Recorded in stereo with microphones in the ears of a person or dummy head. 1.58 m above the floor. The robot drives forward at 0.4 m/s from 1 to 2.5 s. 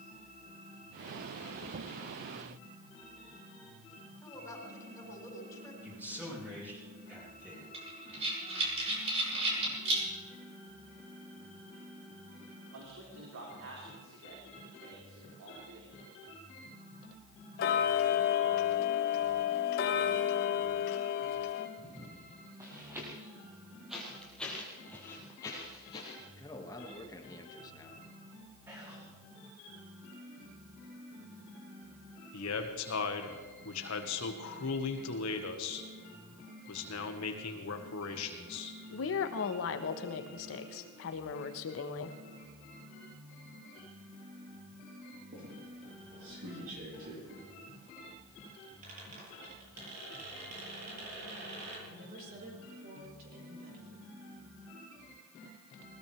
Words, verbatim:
How about picking up a little trip? He was so enraged, got dead. The ebb tide, which had so cruelly delayed us, was now making reparations. We're all liable to make mistakes, Patty murmured soothingly. Squeaky chair, too.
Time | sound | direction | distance
4.2 | a woman speaking | 20° left (ahead or behind) | 5.5 m
5.8 | a man speaking | 10° right (ahead or behind) | 10 m
7.7 | breathing | 35° right (ahead or behind) | 9 m
12.7 | a man speaking | 75° right (ahead or behind) | 3.5 m
17.6 | ticking | 60° left (ahead or behind) | 1.1 m
21.8 | footsteps | 20° right (ahead or behind) | 4 m
26.3 | a man speaking | 25° left (ahead or behind) | 2 m
28.7 | whispering | 15° right (ahead or behind) | 1.8 m
32.3 | a man speaking | 70° left (ahead or behind) | 1.8 m
38.9 | a woman speaking | 70° left (ahead or behind) | 1.3 m
45.3 | a squeak | 50° right (ahead or behind) | 9.5 m
51.9 | a woman speaking | 50° right (ahead or behind) | 6 m